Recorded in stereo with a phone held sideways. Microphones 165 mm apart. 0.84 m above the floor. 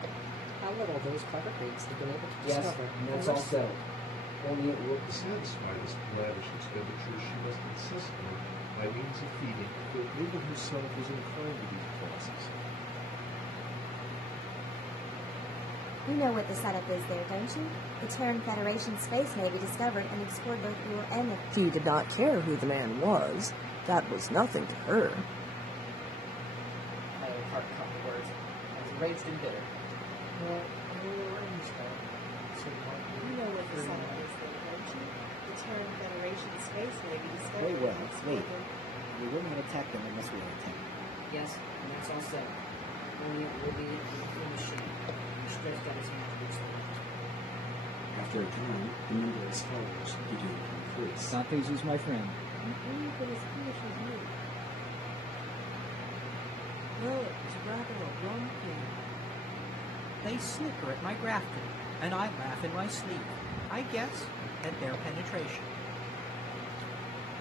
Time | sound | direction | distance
0.6 | a man speaking | 40° right (ahead or behind) | 1.8 m
2.4 | a man speaking | 30° left (ahead or behind) | 3 m
5.0 | a man speaking | 80° left | 3.5 m
10.1 | a man speaking | 25° right (ahead or behind) | 1.5 m
16.1 | a woman speaking | 20° left (ahead or behind) | 1.5 m
21.5 | a woman speaking | 20° right (ahead or behind) | 0.5 m
27.2 | a man speaking | 25° right (ahead or behind) | 4.5 m
30.4 | a man speaking | 20° right (ahead or behind) | 3 m
33.2 | a woman speaking | 50° right (ahead or behind) | 1.3 m
37.6 | a man speaking | 45° right (ahead or behind) | 0.9 m
41.3 | a man speaking | 60° left (ahead or behind) | 3.5 m
48.1 | a man speaking | 40° left (ahead or behind) | 5.5 m
51.3 | a man speaking | 40° right (ahead or behind) | 0.8 m
52.8 | a woman speaking | 45° right (ahead or behind) | 1.0 m
57.0 | a woman speaking | 25° right (ahead or behind) | 1.1 m
60.2 | a man speaking | centre (ahead or behind) | 1.1 m